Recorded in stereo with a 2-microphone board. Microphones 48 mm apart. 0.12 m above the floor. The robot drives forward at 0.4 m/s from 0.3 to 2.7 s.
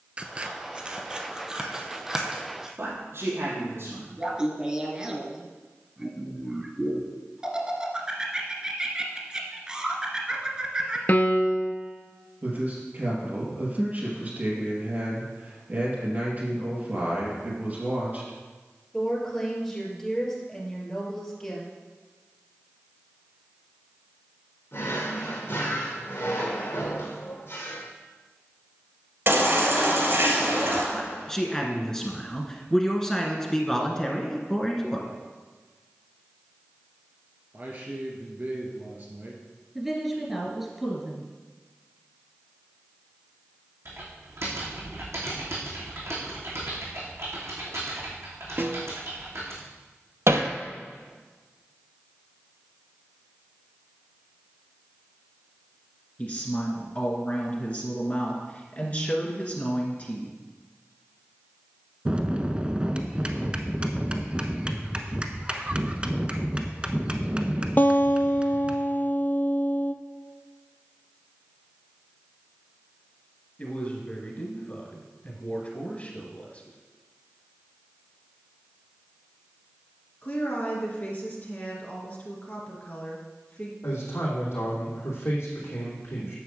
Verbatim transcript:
But she had me this one. Yucky K N L. Mm. With this capital, a third ship was taken in hand, and in nineteen oh five it was launched. Thor claims your dearest and your noblest gift. But she added with a smile, would your silence be voluntary or informed? I shaved and bathed last night. The village without was full of them. He smiled all around his little mouth and showed his gnawing teeth. It was very dignified and wore tortoise shell glasses. Clear-eyed, their faces tanned almost to a copper color. Fig- As time went on, her face became pinched.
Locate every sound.
0.2 s scissors: 25° right (ahead or behind), 0.6 m; by 2.7 s 10° right (ahead or behind), 1.5 m
2.8 s a man speaking: 60° right (ahead or behind), 3.5 m
4.2 s laughter: 15° right (ahead or behind), 1.5 m
11.1 s a piano: 40° left (ahead or behind), 0.7 m
12.4 s a man speaking: 40° right (ahead or behind), 3 m
18.9 s a woman speaking: 10° left (ahead or behind), 2.5 m
24.7 s a drawer: 65° left (ahead or behind), 2 m
29.3 s a baby crying: 55° right (ahead or behind), 2 m
30.9 s a man speaking: 10° left (ahead or behind), 1.2 m
37.5 s a man speaking: 40° right (ahead or behind), 1.7 m
39.8 s a woman speaking: 5° right (ahead or behind), 1.6 m
43.9 s typing on a keyboard: 70° right (ahead or behind), 3.5 m
48.6 s a snare drum: 50° right (ahead or behind), 0.7 m
50.3 s hammering: 70° right (ahead or behind), 0.8 m
56.2 s a woman speaking: 30° left (ahead or behind), 1.8 m
62.0 s a bell: 25° right (ahead or behind), 0.7 m
67.8 s a guitar: 45° left (ahead or behind), 0.6 m
73.6 s a man speaking: 30° left (ahead or behind), 2 m
80.2 s a woman speaking: 35° left (ahead or behind), 2 m
83.8 s a man speaking: 65° left (ahead or behind), 3.5 m